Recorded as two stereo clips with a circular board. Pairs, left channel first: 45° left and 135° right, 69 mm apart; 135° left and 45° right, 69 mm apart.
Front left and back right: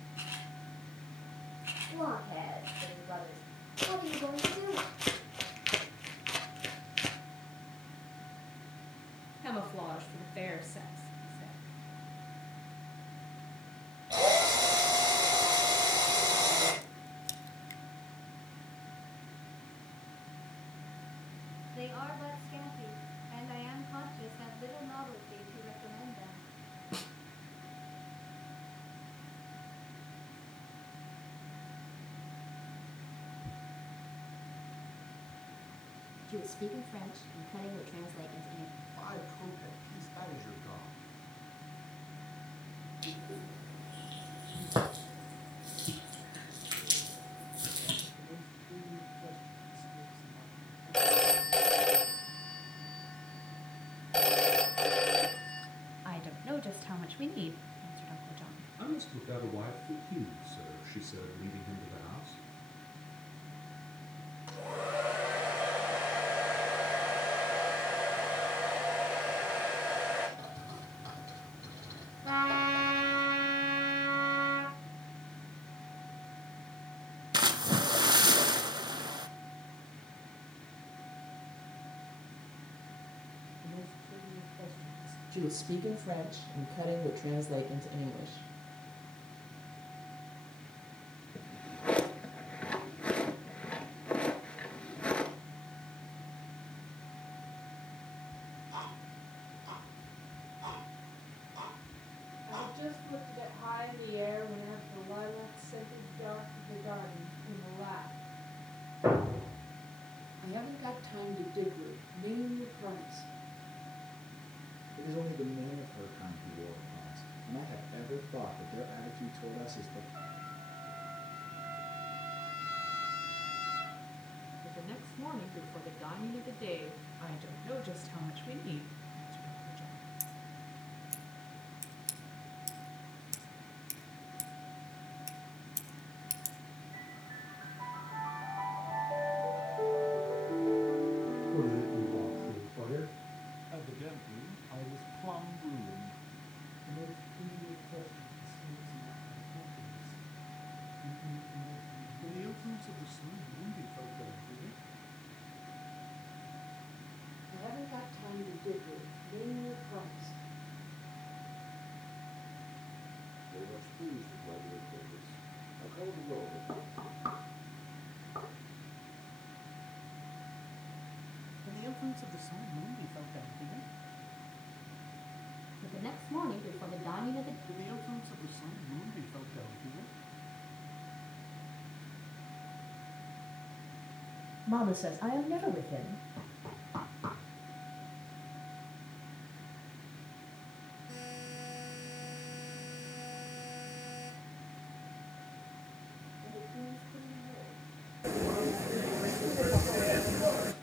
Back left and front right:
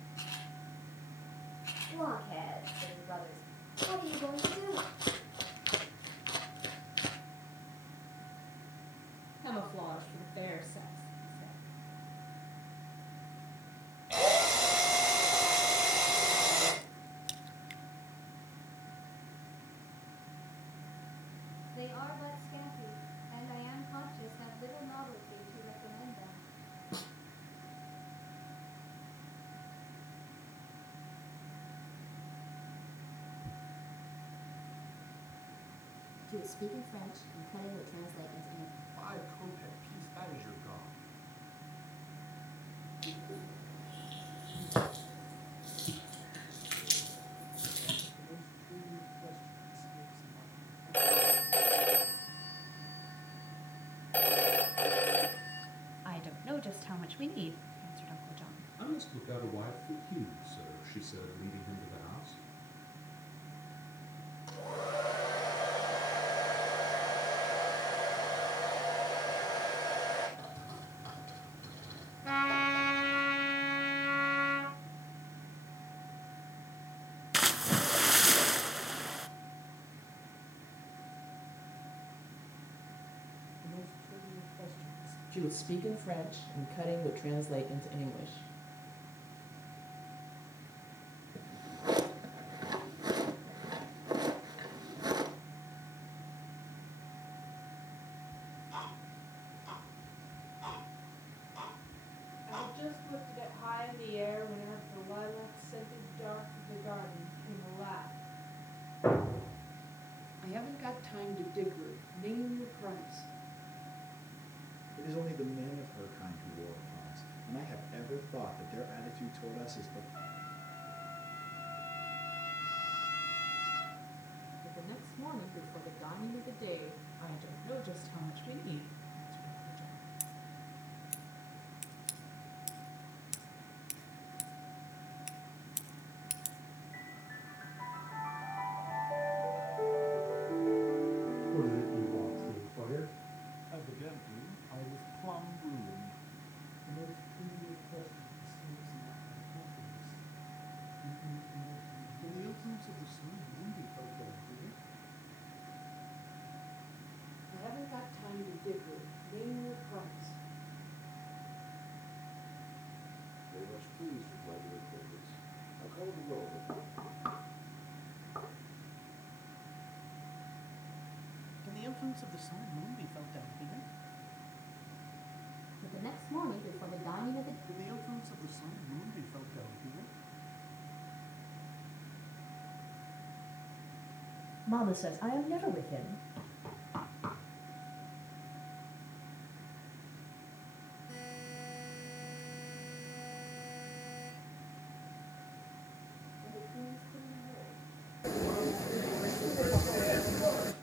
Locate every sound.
0.2 s a camera shutter: 175° left, 3 m
1.9 s a woman speaking: 165° right, 6.5 m
3.8 s crumpling: 130° left, 1.7 m
9.4 s a woman speaking: 135° left, 4 m
14.1 s a drill: 125° right, 6.5 m
16.8 s a crack: 30° left, 0.5 m
21.7 s a woman speaking: 155° left, 3 m
26.9 s a snare drum: 130° left, 1.2 m
33.4 s tearing paper: 25° right, 0.7 m
36.3 s a woman speaking: 120° left, 2.5 m
38.8 s a man speaking: 20° left, 2.5 m
43.0 s crushing: 145° right, 3.5 m
48.2 s a man speaking: 135° right, 6.5 m
50.9 s a phone ringing: 115° left, 0.7 m
56.0 s a woman speaking: 90° right, 1.2 m
58.8 s a man speaking: straight behind, 4 m
64.5 s a hair dryer: 160° left, 3.5 m
70.4 s a bird: 165° right, 7.5 m
72.2 s a trumpet: 135° right, 3.5 m
77.3 s a splash: 130° right, 0.6 m
83.6 s a man speaking: 125° right, 6 m
85.3 s a woman speaking: 160° right, 4 m
91.3 s a drawer: 30° right, 1.0 m
98.3 s ticking: 125° right, 8.5 m
102.5 s a woman speaking: 155° right, 7 m
109.0 s a thud: 175° right, 4.5 m
110.4 s a woman speaking: 115° right, 3 m
115.0 s a man speaking: 135° right, 4 m
120.1 s a trumpet: straight behind, 2.5 m
124.6 s a woman speaking: 120° left, 3 m
127.2 s a woman speaking: 140° left, 3.5 m
130.2 s scissors: 125° right, 0.9 m
136.9 s a piano: 150° right, 3 m
141.5 s a man speaking: 145° right, 6 m
143.7 s a man speaking: 155° left, 1.0 m
146.9 s a man speaking: 170° right, 3.5 m
152.2 s a man speaking: 140° left, 3.5 m
157.5 s a woman speaking: 165° right, 7 m
163.5 s a man speaking: 145° right, 9 m
166.7 s knocking: 110° right, 2.5 m
171.6 s a man speaking: 145° right, 1.4 m
175.8 s a woman speaking: 115° left, 1.7 m
177.7 s a man speaking: 10° right, 1.7 m
184.7 s a woman speaking: 175° left, 1.3 m
186.4 s knocking: 150° right, 7 m
191.1 s a buzzer: 170° right, 6 m
196.4 s a woman speaking: 145° right, 9 m
198.2 s frying: 175° left, 1.0 m